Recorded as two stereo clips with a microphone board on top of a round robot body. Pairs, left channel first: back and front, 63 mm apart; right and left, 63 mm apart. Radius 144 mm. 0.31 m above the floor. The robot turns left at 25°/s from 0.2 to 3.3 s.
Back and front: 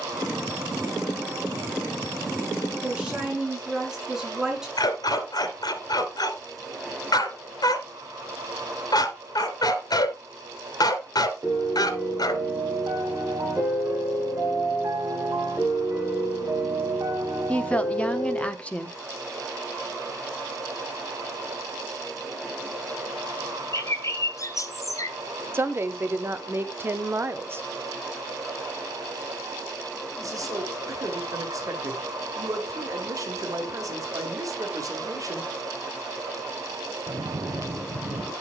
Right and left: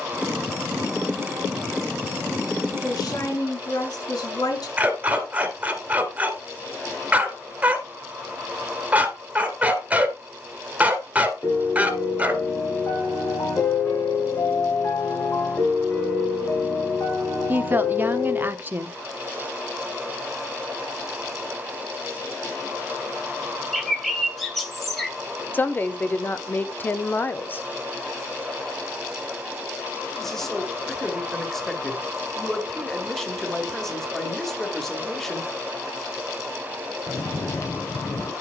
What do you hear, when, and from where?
2.8 s a woman speaking: 70° right, 6 m; by 4.7 s 80° right, 6 m
4.8 s a dog barking: 160° left, 1.8 m
11.4 s a piano: 45° right, 3.5 m
17.5 s a woman speaking: 125° left, 1.4 m
23.7 s a bird: 175° right, 1.9 m
25.5 s a woman speaking: 40° right, 1.4 m
30.2 s a man speaking: 5° right, 2 m
37.1 s snoring: 45° right, 2 m